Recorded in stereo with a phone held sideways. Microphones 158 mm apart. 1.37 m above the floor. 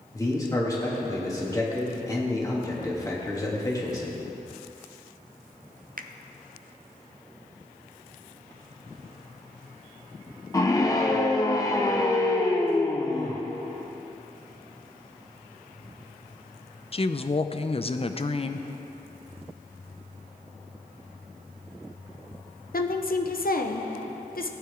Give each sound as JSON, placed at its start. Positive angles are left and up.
{"t": 0.1, "sound": "a man speaking", "side_deg": 20, "distance_m": 2.5}
{"t": 6.0, "sound": "a finger snap", "side_deg": -60, "distance_m": 0.6}
{"t": 10.5, "sound": "a scream", "side_deg": 20, "distance_m": 0.7}
{"t": 16.9, "sound": "a woman speaking", "side_deg": 35, "distance_m": 0.6}
{"t": 22.7, "sound": "a woman speaking", "side_deg": 65, "distance_m": 1.0}